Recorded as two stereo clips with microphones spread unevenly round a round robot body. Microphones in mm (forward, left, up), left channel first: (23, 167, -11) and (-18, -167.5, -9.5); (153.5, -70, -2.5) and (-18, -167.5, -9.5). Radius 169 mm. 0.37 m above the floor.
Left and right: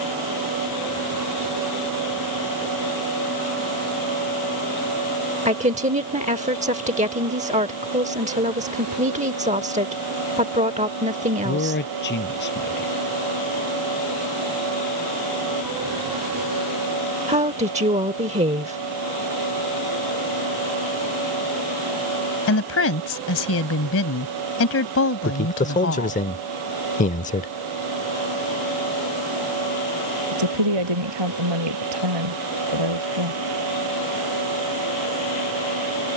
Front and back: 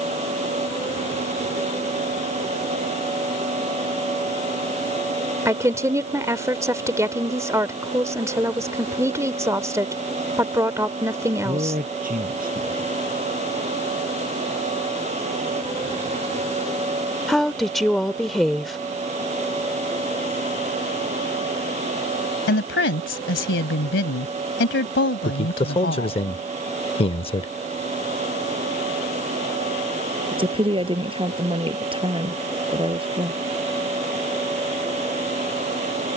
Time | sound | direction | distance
5.5 | a woman speaking | 115° right | ?
11.4 | a man speaking | 145° left | ?
17.3 | a woman speaking | 60° right | ?
22.5 | a woman speaking | 40° left | ?
25.2 | a man speaking | 50° left | ?
30.3 | a woman speaking | 85° right | ?